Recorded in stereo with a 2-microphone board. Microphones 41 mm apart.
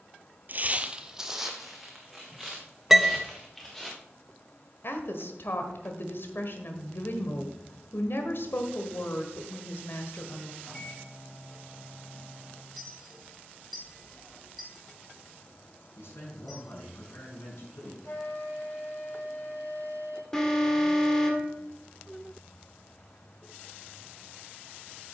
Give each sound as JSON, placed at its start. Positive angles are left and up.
{"t": 0.5, "sound": "footsteps", "side_deg": -45, "distance_m": 0.6}
{"t": 2.9, "sound": "a piano", "side_deg": -10, "distance_m": 0.6}
{"t": 4.8, "sound": "a woman speaking", "side_deg": 60, "distance_m": 1.6}
{"t": 10.6, "sound": "a microwave", "side_deg": 10, "distance_m": 4.5}
{"t": 12.8, "sound": "a clink", "side_deg": 0, "distance_m": 2.0}
{"t": 15.9, "sound": "a man speaking", "side_deg": 70, "distance_m": 5.5}
{"t": 18.0, "sound": "a flute", "side_deg": 60, "distance_m": 1.4}
{"t": 20.3, "sound": "an alarm", "side_deg": 15, "distance_m": 1.9}